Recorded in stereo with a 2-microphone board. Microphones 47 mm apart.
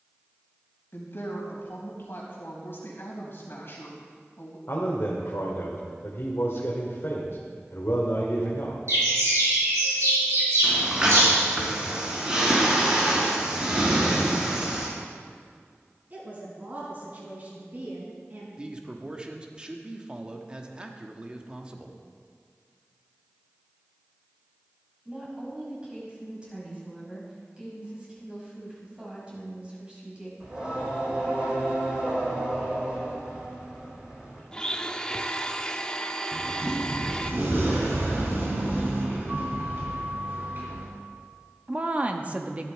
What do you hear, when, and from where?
0.9 s a woman speaking: 50° left (ahead or behind), 3.5 m
4.7 s a man speaking: 60° left (ahead or behind), 1.8 m
8.9 s a bird: 80° right, 4.5 m
10.6 s breathing: 20° right (ahead or behind), 4 m
16.1 s a woman speaking: 40° right (ahead or behind), 5.5 m
18.6 s a man speaking: 20° right (ahead or behind), 1.2 m
25.1 s a woman speaking: 25° right (ahead or behind), 5 m
30.4 s singing: 20° right (ahead or behind), 4.5 m
34.5 s a blender: 15° left (ahead or behind), 0.7 m
36.3 s a sliding door: 45° right (ahead or behind), 3.5 m
41.7 s a woman speaking: 30° right (ahead or behind), 0.9 m